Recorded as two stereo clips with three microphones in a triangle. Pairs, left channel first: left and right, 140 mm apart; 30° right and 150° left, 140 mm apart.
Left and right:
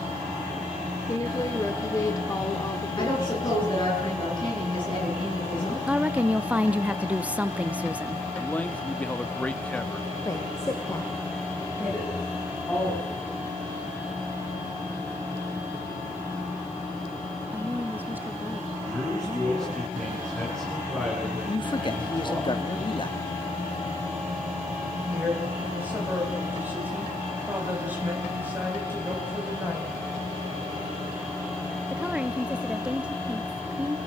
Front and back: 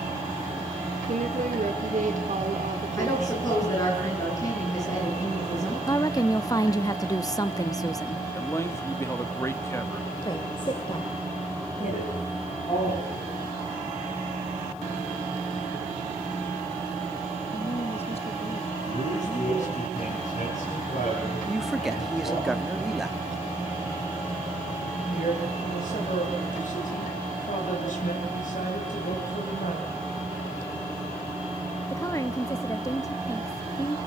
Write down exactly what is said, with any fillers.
Can you really recreate all of the... I don't suppose that our friend D'Artagnan has had an aneurysm. I reckon you'll find you have to do something, Susan. At length, we beheld a great cavern. Okay, sit down. Oh. You forget he isn't Governor Villa. Here, in the suburb of the city, Father Bushman decided to go for the night. The coloring consisted of dainty pinks, cream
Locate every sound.
1.1 s a woman speaking: 155° left, 2 m
3.0 s a woman speaking: 35° left, 9.5 m
5.9 s a woman speaking: 25° right, 0.7 m
8.3 s a man speaking: 20° left, 1.1 m
10.2 s a woman speaking: 25° left, 2 m
11.8 s a woman speaking: 20° left, 7 m
17.5 s a woman speaking: 15° right, 0.8 m
18.9 s a man speaking: 5° left, 8 m
21.5 s a man speaking: 65° left, 1.4 m
25.1 s a woman speaking: 10° right, 4 m
31.9 s a woman speaking: 20° right, 0.6 m